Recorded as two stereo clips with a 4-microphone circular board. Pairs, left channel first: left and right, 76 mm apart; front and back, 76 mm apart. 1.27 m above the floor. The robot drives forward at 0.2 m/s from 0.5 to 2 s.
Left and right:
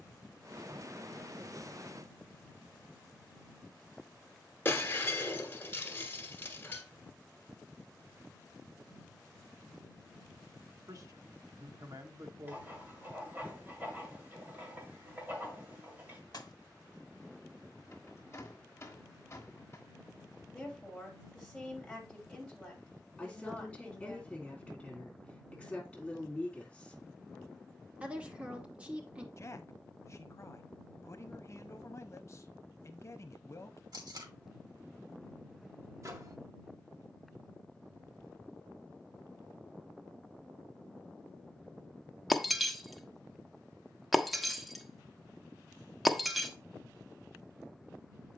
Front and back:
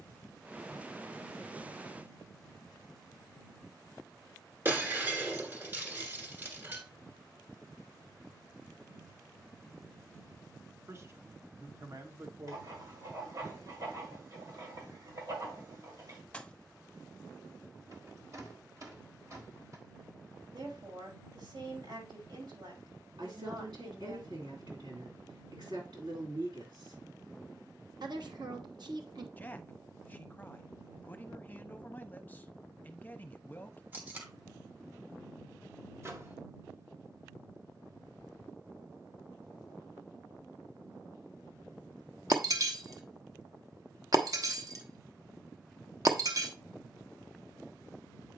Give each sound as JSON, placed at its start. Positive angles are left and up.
{"t": 4.7, "sound": "breaking glass", "azimuth_deg": 135, "distance_m": 1.5}
{"t": 10.9, "sound": "a man speaking", "azimuth_deg": -130, "distance_m": 1.0}
{"t": 12.5, "sound": "writing", "azimuth_deg": -150, "distance_m": 1.9}
{"t": 16.3, "sound": "a pop", "azimuth_deg": 75, "distance_m": 0.6}
{"t": 17.9, "sound": "a rattle", "azimuth_deg": 140, "distance_m": 1.4}
{"t": 20.5, "sound": "a woman speaking", "azimuth_deg": 175, "distance_m": 3.5}
{"t": 23.2, "sound": "a woman speaking", "azimuth_deg": 165, "distance_m": 3.0}
{"t": 28.0, "sound": "a woman speaking", "azimuth_deg": -160, "distance_m": 0.8}
{"t": 29.4, "sound": "a man speaking", "azimuth_deg": 60, "distance_m": 0.7}
{"t": 33.9, "sound": "tape being pulled", "azimuth_deg": -115, "distance_m": 1.7}
{"t": 36.0, "sound": "a microwave", "azimuth_deg": -130, "distance_m": 0.8}
{"t": 42.3, "sound": "breaking glass", "azimuth_deg": 180, "distance_m": 0.9}